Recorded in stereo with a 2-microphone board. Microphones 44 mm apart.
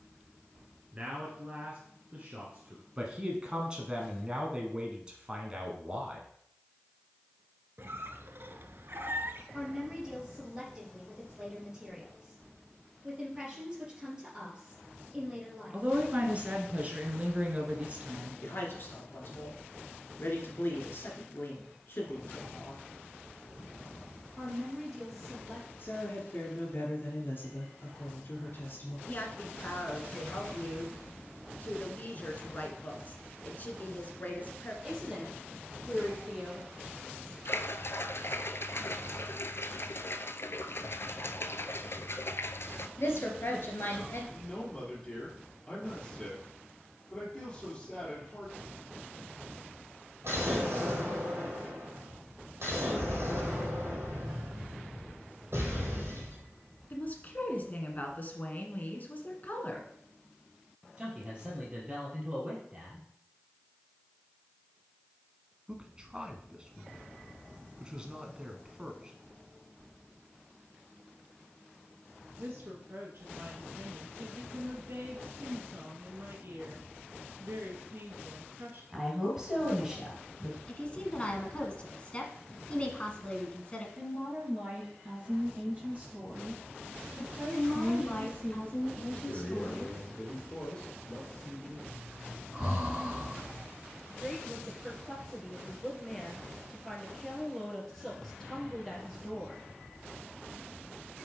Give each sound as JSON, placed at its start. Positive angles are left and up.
{"t": 0.9, "sound": "a man speaking", "side_deg": -30, "distance_m": 1.7}
{"t": 3.0, "sound": "a man speaking", "side_deg": -20, "distance_m": 1.1}
{"t": 7.8, "sound": "a squeak", "side_deg": -55, "distance_m": 0.6}
{"t": 9.5, "sound": "a woman speaking", "side_deg": -20, "distance_m": 3.0}
{"t": 15.7, "sound": "a woman speaking", "side_deg": -30, "distance_m": 1.8}
{"t": 18.4, "sound": "a man speaking", "side_deg": 55, "distance_m": 2.5}
{"t": 24.4, "sound": "a woman speaking", "side_deg": -5, "distance_m": 4.0}
{"t": 25.8, "sound": "a woman speaking", "side_deg": 45, "distance_m": 2.5}
{"t": 29.1, "sound": "a woman speaking", "side_deg": 40, "distance_m": 1.5}
{"t": 34.8, "sound": "a woman speaking", "side_deg": -10, "distance_m": 4.5}
{"t": 37.5, "sound": "a splash", "side_deg": 65, "distance_m": 0.5}
{"t": 43.0, "sound": "a woman speaking", "side_deg": 60, "distance_m": 2.5}
{"t": 44.3, "sound": "a man speaking", "side_deg": 10, "distance_m": 3.5}
{"t": 50.2, "sound": "an explosion", "side_deg": -60, "distance_m": 3.0}
{"t": 56.9, "sound": "a woman speaking", "side_deg": 35, "distance_m": 1.7}
{"t": 61.0, "sound": "a man speaking", "side_deg": -20, "distance_m": 3.5}
{"t": 65.7, "sound": "a man speaking", "side_deg": -20, "distance_m": 1.1}
{"t": 72.4, "sound": "a woman speaking", "side_deg": -45, "distance_m": 1.8}
{"t": 78.9, "sound": "a woman speaking", "side_deg": -10, "distance_m": 4.0}
{"t": 80.7, "sound": "a woman speaking", "side_deg": 25, "distance_m": 1.4}
{"t": 84.0, "sound": "a woman speaking", "side_deg": -30, "distance_m": 3.0}
{"t": 87.5, "sound": "a woman speaking", "side_deg": 30, "distance_m": 2.0}
{"t": 89.1, "sound": "a man speaking", "side_deg": 10, "distance_m": 3.5}
{"t": 91.9, "sound": "breathing", "side_deg": -15, "distance_m": 3.5}
{"t": 94.1, "sound": "a woman speaking", "side_deg": 5, "distance_m": 2.5}